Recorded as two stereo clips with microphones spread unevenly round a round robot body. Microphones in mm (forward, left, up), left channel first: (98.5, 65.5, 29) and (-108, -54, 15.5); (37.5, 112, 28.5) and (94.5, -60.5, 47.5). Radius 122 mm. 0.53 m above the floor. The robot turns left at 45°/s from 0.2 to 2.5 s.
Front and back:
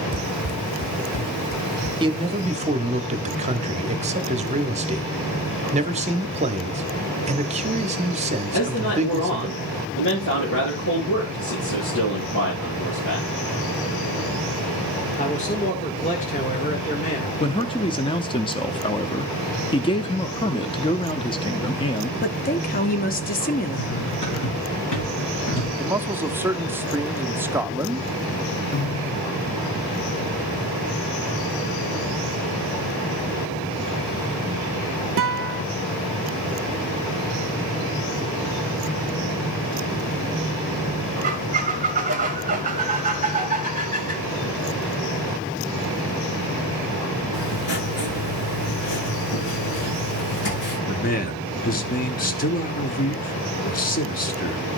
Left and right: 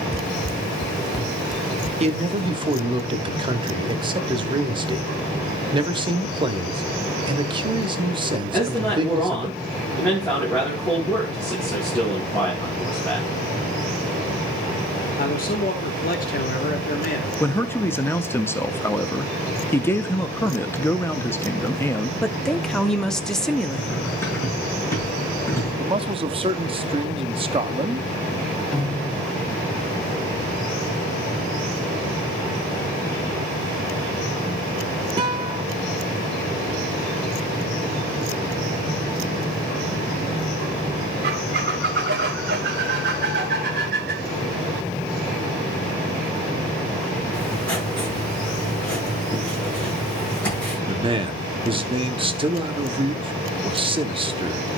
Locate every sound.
0.1 s running footsteps: 140° right, 0.9 m; by 1.9 s 5° right, 1.8 m
2.0 s a man speaking: 100° right, 0.9 m; by 9.5 s 125° right, 0.9 m
8.5 s a man speaking: 25° left, 9 m
15.2 s a man speaking: 90° left, 2.0 m
17.4 s a man speaking: 70° left, 0.6 m
22.2 s a woman speaking: 35° left, 1.2 m
23.8 s cutlery clinking: 30° left, 4 m
25.8 s a man speaking: 90° right, 0.6 m
28.7 s a piano: 30° left, 1.0 m
35.2 s a guitar: 135° right, 0.6 m
41.2 s a squeak: 100° right, 1.1 m
47.3 s writing: 25° left, 8.5 m
50.9 s a man speaking: 15° right, 1.4 m